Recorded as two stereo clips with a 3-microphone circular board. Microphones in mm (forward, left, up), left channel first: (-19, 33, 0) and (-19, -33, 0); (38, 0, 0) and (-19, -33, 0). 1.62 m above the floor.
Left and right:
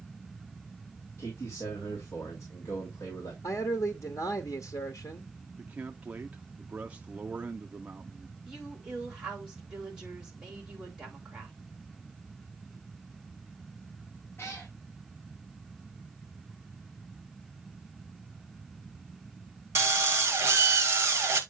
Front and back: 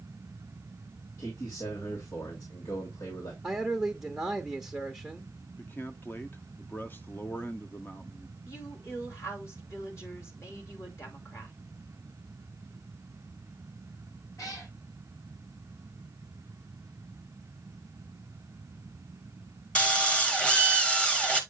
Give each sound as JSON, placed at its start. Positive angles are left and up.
{"t": 1.2, "sound": "a man speaking", "azimuth_deg": 55, "distance_m": 2.5}
{"t": 3.4, "sound": "a man speaking", "azimuth_deg": 115, "distance_m": 1.0}
{"t": 5.6, "sound": "a man speaking", "azimuth_deg": -25, "distance_m": 0.6}
{"t": 8.5, "sound": "a woman speaking", "azimuth_deg": -15, "distance_m": 3.0}
{"t": 14.4, "sound": "a cat meowing", "azimuth_deg": 45, "distance_m": 2.0}
{"t": 19.8, "sound": "a drill", "azimuth_deg": -40, "distance_m": 1.4}